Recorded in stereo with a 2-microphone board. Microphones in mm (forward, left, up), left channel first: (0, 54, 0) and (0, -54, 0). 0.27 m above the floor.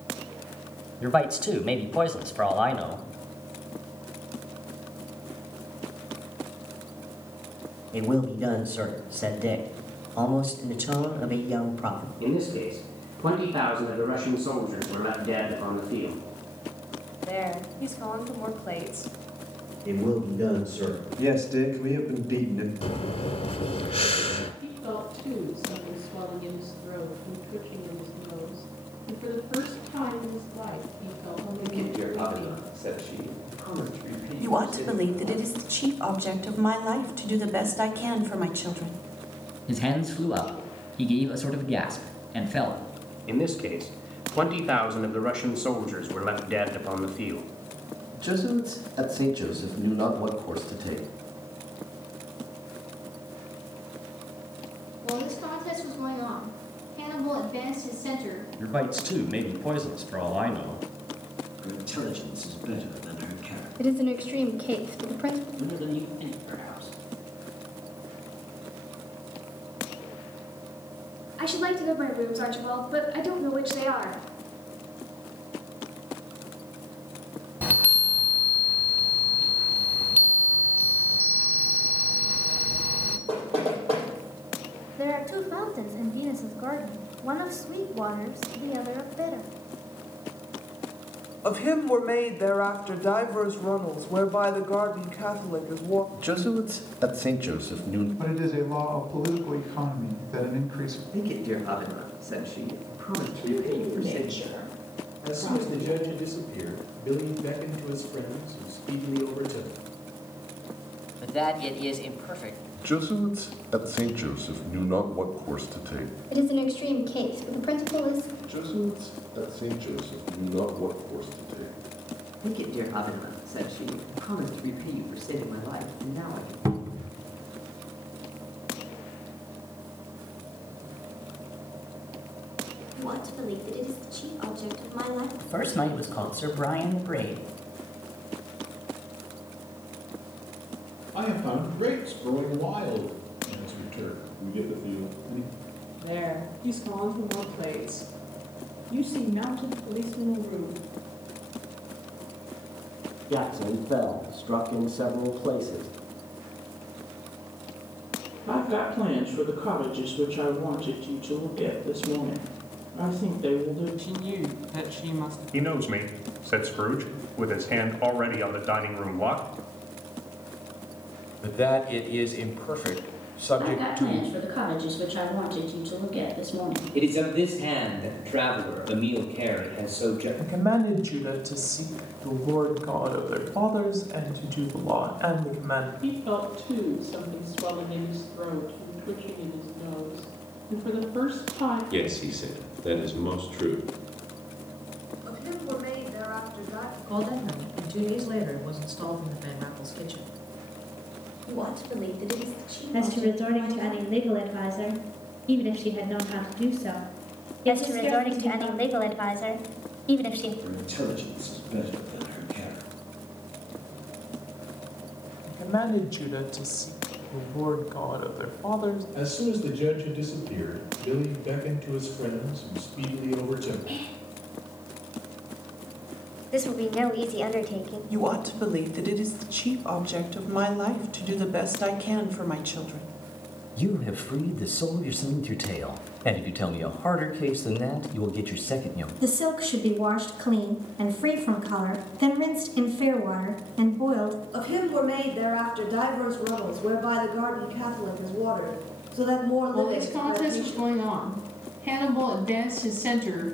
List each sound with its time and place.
1.0 s a man speaking: 10° right (ahead or behind), 1.1 m
7.9 s a man speaking: 20° right (ahead or behind), 1.4 m
12.2 s a man speaking: 55° right (ahead or behind), 2 m
17.2 s a woman speaking: 25° left (ahead or behind), 1.1 m
19.9 s a man speaking: 25° right (ahead or behind), 5 m
21.2 s a man speaking: 30° right (ahead or behind), 1.9 m
22.8 s breathing: 75° left (ahead or behind), 0.8 m
24.6 s a woman speaking: 40° right (ahead or behind), 4 m
31.6 s a man speaking: 60° right (ahead or behind), 5 m
34.4 s a woman speaking: 20° right (ahead or behind), 1.3 m
39.7 s a man speaking: 5° right (ahead or behind), 1.7 m
43.3 s a man speaking: 10° right (ahead or behind), 1.0 m
48.1 s a man speaking: 45° right (ahead or behind), 2 m
55.0 s a woman speaking: 40° right (ahead or behind), 3 m
58.6 s a man speaking: 15° right (ahead or behind), 2 m
61.6 s a man speaking: 10° right (ahead or behind), 3.5 m
63.8 s a woman speaking: 15° right (ahead or behind), 1.1 m
65.6 s a man speaking: 75° right (ahead or behind), 5 m
71.4 s a woman speaking: 55° right (ahead or behind), 3 m
77.6 s a chime: 15° right (ahead or behind), 1.0 m
83.3 s knocking: 80° right, 6.5 m
85.0 s a woman speaking: 30° right (ahead or behind), 1.1 m
91.4 s a woman speaking: 20° left (ahead or behind), 1.0 m
96.1 s a man speaking: 20° right (ahead or behind), 0.9 m
98.2 s a man speaking: 40° right (ahead or behind), 1.9 m
101.1 s a man speaking: 30° right (ahead or behind), 3.5 m
103.3 s a woman speaking: 35° right (ahead or behind), 5 m
105.2 s a man speaking: 25° left (ahead or behind), 2.5 m
111.2 s a man speaking: 5° left (ahead or behind), 1.1 m
112.8 s a man speaking: 20° right (ahead or behind), 0.9 m
116.3 s a woman speaking: 30° left (ahead or behind), 1.7 m
118.4 s a man speaking: 50° right (ahead or behind), 4 m
122.4 s a man speaking: 40° right (ahead or behind), 3 m
126.7 s a cupboard door: 30° right (ahead or behind), 1.0 m
133.0 s a woman speaking: 45° right (ahead or behind), 2.5 m
135.4 s a man speaking: 20° left (ahead or behind), 1.5 m
141.1 s a man speaking: 75° right (ahead or behind), 4.5 m
144.4 s a man speaking: 65° right (ahead or behind), 2.5 m
146.0 s a woman speaking: 55° right (ahead or behind), 3.5 m
148.9 s a woman speaking: 75° right (ahead or behind), 3.5 m
153.3 s a man speaking: 55° right (ahead or behind), 2 m
158.5 s a woman speaking: 70° right (ahead or behind), 4 m
164.0 s a woman speaking: 15° right (ahead or behind), 1.9 m
165.5 s a man speaking: 20° right (ahead or behind), 1.3 m
171.4 s a man speaking: 15° left (ahead or behind), 1.4 m
173.6 s a woman speaking: 70° right (ahead or behind), 2.5 m
176.9 s a man speaking: 75° right (ahead or behind), 5.5 m
180.4 s a woman speaking: 30° right (ahead or behind), 1.3 m
186.0 s a woman speaking: 80° right, 6.5 m
191.9 s a man speaking: 55° right (ahead or behind), 4 m
195.2 s a woman speaking: 45° right (ahead or behind), 3 m
197.0 s a woman speaking: 45° right (ahead or behind), 3 m
201.5 s a woman speaking: 55° right (ahead or behind), 4 m
202.9 s a woman speaking: 30° right (ahead or behind), 4 m
207.7 s a woman speaking: 20° left (ahead or behind), 1.1 m
210.6 s a man speaking: 75° right (ahead or behind), 5 m
215.5 s a woman speaking: 35° left (ahead or behind), 1.2 m
219.1 s a man speaking: 65° right (ahead or behind), 5.5 m
223.9 s whispering: 25° right (ahead or behind), 4 m
226.5 s a woman speaking: 5° left (ahead or behind), 1.1 m
228.1 s a woman speaking: 20° right (ahead or behind), 1.1 m
233.8 s a man speaking: 20° left (ahead or behind), 1.1 m
239.2 s a woman speaking: 60° right (ahead or behind), 1.9 m
244.5 s a woman speaking: 60° right (ahead or behind), 3.5 m
249.7 s a woman speaking: 20° right (ahead or behind), 2.5 m